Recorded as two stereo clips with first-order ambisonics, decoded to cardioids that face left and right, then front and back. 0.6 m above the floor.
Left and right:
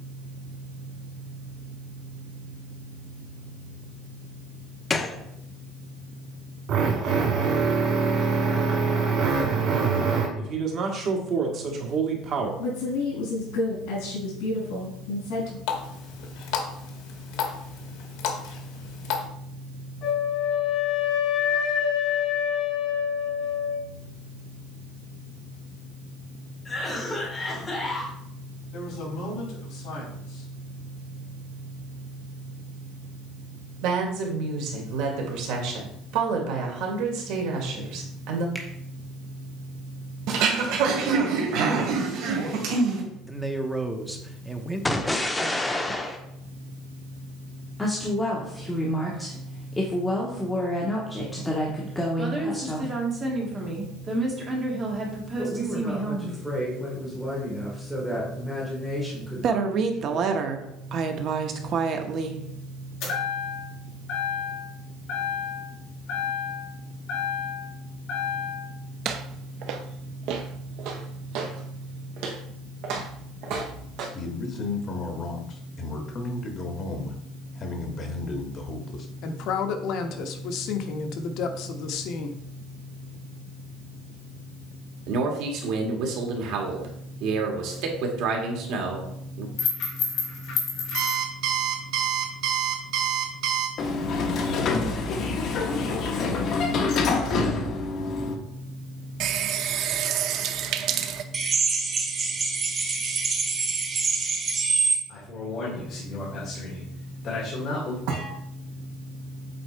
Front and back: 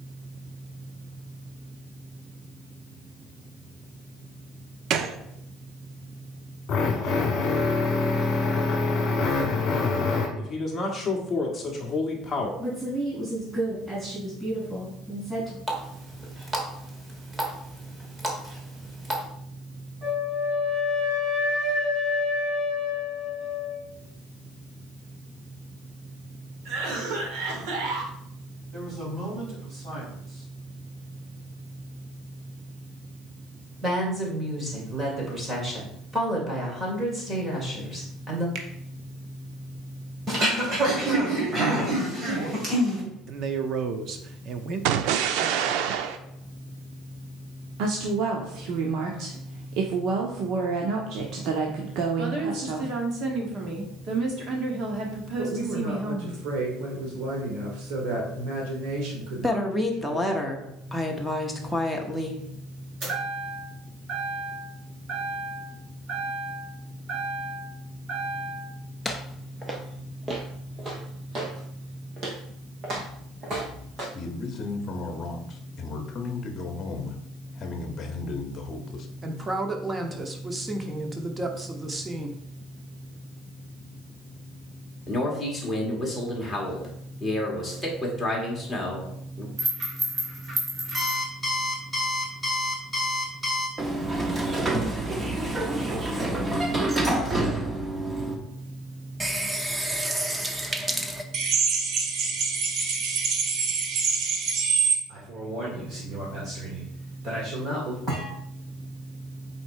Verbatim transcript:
If he does not show forth such a holy power. But Celie was as good as she was beautiful, and said, There was a moment of silence. Bands of music led the procession, followed by a hundred state ushers, and the... And they arose and went... As to wealth, he remarked, if wealth were an object that I could go in Mother insisted on sending for me, though Mister Underhill had proposed to see me home. We were not much afraid when it was light enough so that imagination could... Better read the letter, I advised quietly. We had risen from our rocks and were turning to go home, having abandoned the hopeless. And proud Atlantis was sinking into the depths of the sea. The northeast wind whistled and howled. The air was thick with driving snow. I forewarn you, Signor Masterini, that I shall not...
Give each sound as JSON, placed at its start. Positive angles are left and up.
{"t": 4.9, "sound": "a gunshot", "azimuth_deg": 155, "distance_m": 0.5}
{"t": 6.7, "sound": "a drill", "azimuth_deg": -50, "distance_m": 1.7}
{"t": 10.4, "sound": "a man speaking", "azimuth_deg": -70, "distance_m": 1.4}
{"t": 12.6, "sound": "a woman speaking", "azimuth_deg": 95, "distance_m": 4.0}
{"t": 15.7, "sound": "a running tap", "azimuth_deg": 105, "distance_m": 1.4}
{"t": 20.0, "sound": "a flute", "azimuth_deg": 145, "distance_m": 4.5}
{"t": 26.6, "sound": "a cough", "azimuth_deg": 165, "distance_m": 1.8}
{"t": 28.7, "sound": "a man speaking", "azimuth_deg": 120, "distance_m": 4.5}
{"t": 33.8, "sound": "a woman speaking", "azimuth_deg": -105, "distance_m": 2.0}
{"t": 38.5, "sound": "a finger snap", "azimuth_deg": -175, "distance_m": 0.9}
{"t": 40.3, "sound": "throat clearing", "azimuth_deg": -115, "distance_m": 2.0}
{"t": 43.3, "sound": "a man speaking", "azimuth_deg": -175, "distance_m": 0.6}
{"t": 44.9, "sound": "an explosion", "azimuth_deg": 170, "distance_m": 0.5}
{"t": 47.8, "sound": "a woman speaking", "azimuth_deg": 170, "distance_m": 1.0}
{"t": 52.2, "sound": "a woman speaking", "azimuth_deg": -150, "distance_m": 1.5}
{"t": 55.4, "sound": "a woman speaking", "azimuth_deg": -175, "distance_m": 1.9}
{"t": 59.4, "sound": "a woman speaking", "azimuth_deg": -90, "distance_m": 0.9}
{"t": 63.0, "sound": "a chime", "azimuth_deg": 130, "distance_m": 4.5}
{"t": 69.0, "sound": "footsteps", "azimuth_deg": -85, "distance_m": 0.6}
{"t": 74.2, "sound": "a man speaking", "azimuth_deg": 45, "distance_m": 1.0}
{"t": 79.2, "sound": "a woman speaking", "azimuth_deg": 105, "distance_m": 0.9}
{"t": 85.1, "sound": "a man speaking", "azimuth_deg": -85, "distance_m": 1.8}
{"t": 89.6, "sound": "a rattle", "azimuth_deg": 120, "distance_m": 2.0}
{"t": 90.9, "sound": "an alarm clock", "azimuth_deg": -90, "distance_m": 1.1}
{"t": 93.8, "sound": "a sliding door", "azimuth_deg": 110, "distance_m": 0.8}
{"t": 99.2, "sound": "a running tap", "azimuth_deg": -100, "distance_m": 0.5}
{"t": 101.3, "sound": "a drill", "azimuth_deg": -150, "distance_m": 0.9}
{"t": 105.1, "sound": "a man speaking", "azimuth_deg": 140, "distance_m": 1.9}
{"t": 108.1, "sound": "a thud", "azimuth_deg": -115, "distance_m": 3.5}